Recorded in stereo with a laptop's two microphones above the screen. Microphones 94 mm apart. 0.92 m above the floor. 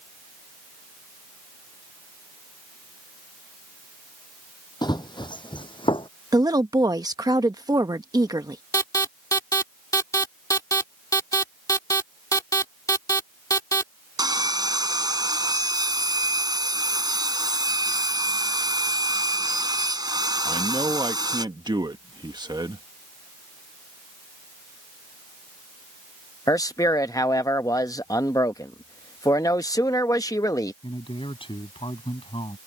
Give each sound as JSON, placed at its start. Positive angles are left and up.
{"t": 4.8, "sound": "running footsteps", "side_deg": 55}
{"t": 6.3, "sound": "a woman speaking", "side_deg": -45}
{"t": 8.7, "sound": "an alarm", "side_deg": 40}
{"t": 14.2, "sound": "sawing", "side_deg": -50}
{"t": 20.4, "sound": "a man speaking", "side_deg": -55}
{"t": 26.5, "sound": "a man speaking", "side_deg": 40}
{"t": 30.8, "sound": "a man speaking", "side_deg": 75}